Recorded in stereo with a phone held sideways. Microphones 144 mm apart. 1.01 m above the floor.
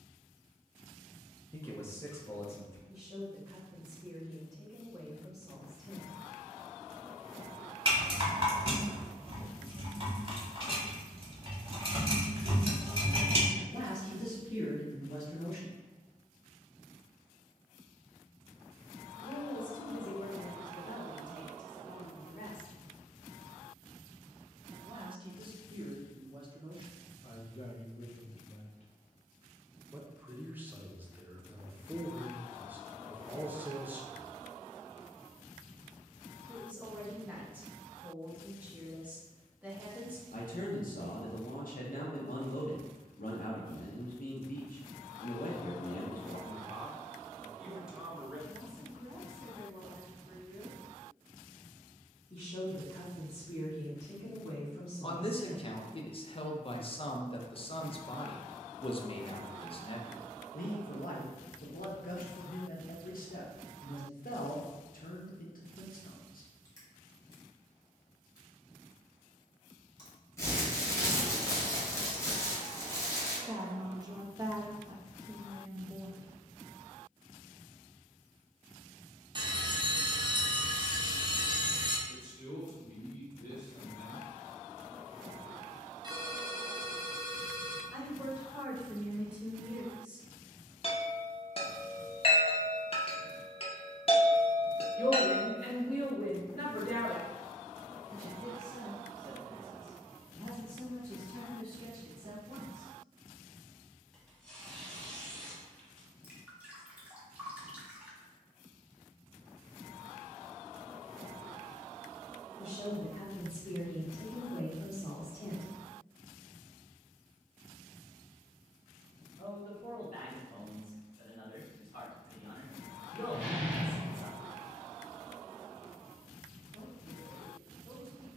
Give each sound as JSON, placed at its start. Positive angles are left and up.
{"t": 1.5, "sound": "a man speaking", "side_deg": 20, "distance_m": 0.6}
{"t": 2.9, "sound": "a woman speaking", "side_deg": -20, "distance_m": 1.9}
{"t": 7.8, "sound": "a rattle", "side_deg": -35, "distance_m": 0.9}
{"t": 13.6, "sound": "a man speaking", "side_deg": 60, "distance_m": 1.9}
{"t": 19.2, "sound": "a woman speaking", "side_deg": 65, "distance_m": 1.0}
{"t": 24.7, "sound": "a man speaking", "side_deg": -35, "distance_m": 0.7}
{"t": 27.2, "sound": "a man speaking", "side_deg": 50, "distance_m": 0.7}
{"t": 29.9, "sound": "a man speaking", "side_deg": -15, "distance_m": 0.6}
{"t": 36.5, "sound": "a woman speaking", "side_deg": -10, "distance_m": 0.8}
{"t": 40.3, "sound": "a man speaking", "side_deg": 75, "distance_m": 0.6}
{"t": 46.7, "sound": "a man speaking", "side_deg": -5, "distance_m": 1.0}
{"t": 48.5, "sound": "a woman speaking", "side_deg": -45, "distance_m": 1.7}
{"t": 52.3, "sound": "a woman speaking", "side_deg": 50, "distance_m": 1.5}
{"t": 55.0, "sound": "a man speaking", "side_deg": 40, "distance_m": 0.5}
{"t": 60.5, "sound": "a man speaking", "side_deg": 80, "distance_m": 0.9}
{"t": 66.7, "sound": "crushing", "side_deg": 25, "distance_m": 1.1}
{"t": 70.4, "sound": "crumpling", "side_deg": 20, "distance_m": 0.9}
{"t": 73.5, "sound": "a woman speaking", "side_deg": -25, "distance_m": 0.7}
{"t": 79.3, "sound": "a bell", "side_deg": -35, "distance_m": 0.6}
{"t": 82.1, "sound": "a man speaking", "side_deg": 60, "distance_m": 1.6}
{"t": 86.0, "sound": "a ringtone", "side_deg": -30, "distance_m": 0.8}
{"t": 87.9, "sound": "a woman speaking", "side_deg": -5, "distance_m": 1.2}
{"t": 90.8, "sound": "a chime", "side_deg": 40, "distance_m": 0.6}
{"t": 95.0, "sound": "a woman speaking", "side_deg": 65, "distance_m": 1.9}
{"t": 98.1, "sound": "a man speaking", "side_deg": -35, "distance_m": 1.8}
{"t": 104.1, "sound": "tearing paper", "side_deg": 5, "distance_m": 1.2}
{"t": 106.2, "sound": "dripping", "side_deg": -10, "distance_m": 0.9}
{"t": 112.6, "sound": "a woman speaking", "side_deg": 50, "distance_m": 1.6}
{"t": 119.4, "sound": "a man speaking", "side_deg": 75, "distance_m": 1.6}
{"t": 123.3, "sound": "a door slam", "side_deg": -10, "distance_m": 1.1}
{"t": 126.7, "sound": "a woman speaking", "side_deg": 75, "distance_m": 1.6}